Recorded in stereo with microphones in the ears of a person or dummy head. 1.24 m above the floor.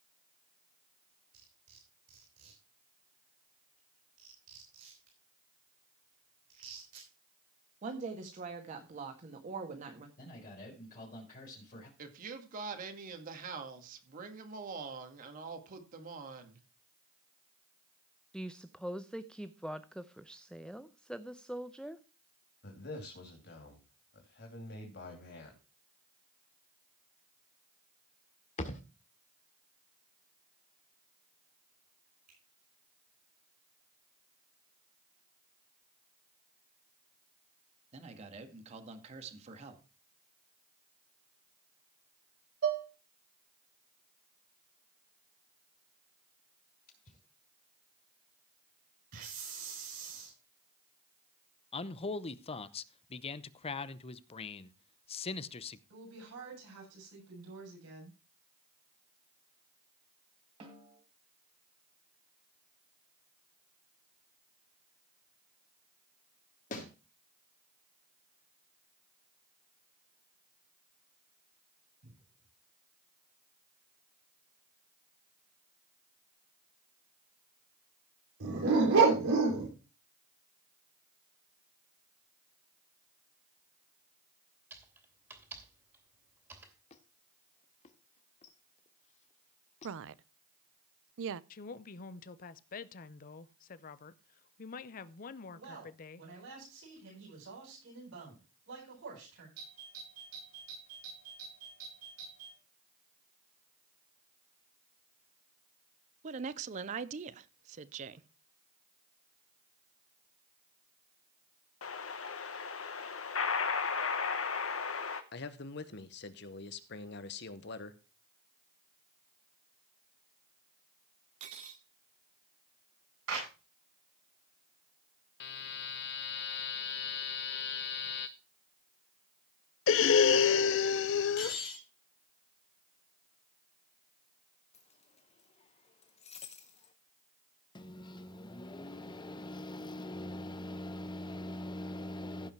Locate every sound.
1.3 s cutlery clinking: 40° right (ahead or behind), 3.5 m
7.8 s a woman speaking: 35° right (ahead or behind), 1.8 m
10.2 s a man speaking: 50° left (ahead or behind), 4.5 m
12.0 s a woman speaking: 50° right (ahead or behind), 2 m
18.3 s a woman speaking: 5° left (ahead or behind), 0.7 m
22.6 s a man speaking: 55° left (ahead or behind), 2.5 m
28.6 s a thud: 35° left (ahead or behind), 1.5 m
32.3 s a finger snap: 50° right (ahead or behind), 6 m
37.9 s a man speaking: 35° right (ahead or behind), 1.9 m
42.6 s dishes clattering: 75° right (ahead or behind), 1.5 m
46.9 s a splash: 45° left (ahead or behind), 5.5 m
49.1 s a hiss: 50° right (ahead or behind), 5.5 m
51.7 s a man speaking: 35° left (ahead or behind), 0.8 m
55.9 s a woman speaking: 80° right, 7 m
60.6 s a snare drum: 30° right (ahead or behind), 2.5 m
66.7 s a snare drum: 50° left (ahead or behind), 3.5 m
72.0 s a cupboard door: 80° right, 4.5 m
78.4 s a dog barking: 80° right, 6 m
84.7 s typing on a keyboard: 10° right (ahead or behind), 2.5 m
86.9 s a squeak: 40° left (ahead or behind), 1.3 m
89.8 s a woman speaking: 70° right (ahead or behind), 0.6 m
91.5 s a woman speaking: 50° left (ahead or behind), 0.6 m
95.5 s a man speaking: 75° right (ahead or behind), 9.5 m
99.6 s a doorbell: 80° right, 8 m
106.2 s a woman speaking: 35° right (ahead or behind), 0.7 m
111.8 s an explosion: 75° left (ahead or behind), 1.0 m
115.3 s a man speaking: 65° left (ahead or behind), 1.1 m
121.4 s cutlery clinking: 35° right (ahead or behind), 0.7 m
123.3 s a clap: 75° right (ahead or behind), 9 m
125.4 s a buzzer: 55° left (ahead or behind), 0.7 m
129.9 s breathing: 75° left (ahead or behind), 0.6 m
131.4 s cutlery clinking: 70° left (ahead or behind), 3.5 m
134.7 s keys jangling: 30° left (ahead or behind), 0.8 m
137.8 s a microwave: 25° left (ahead or behind), 0.8 m